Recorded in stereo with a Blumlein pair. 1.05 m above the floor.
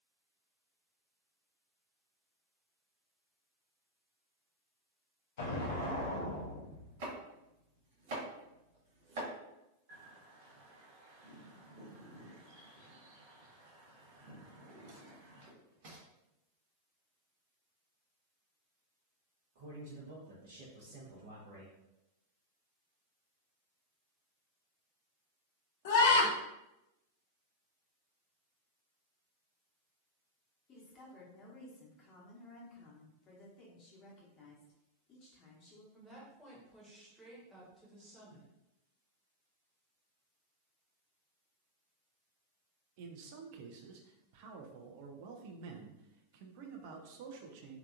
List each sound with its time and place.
5.4 s an explosion: 60° left, 0.7 m
7.0 s chopping: 55° right, 1.8 m
9.9 s a bird: 40° right, 1.4 m
14.5 s a drawer: 45° right, 1.0 m
19.6 s a man speaking: 55° right, 0.9 m
25.9 s a scream: 50° left, 1.0 m
30.7 s a woman speaking: 30° left, 1.3 m
35.9 s a woman speaking: 15° right, 1.2 m
43.0 s a man speaking: 50° right, 0.6 m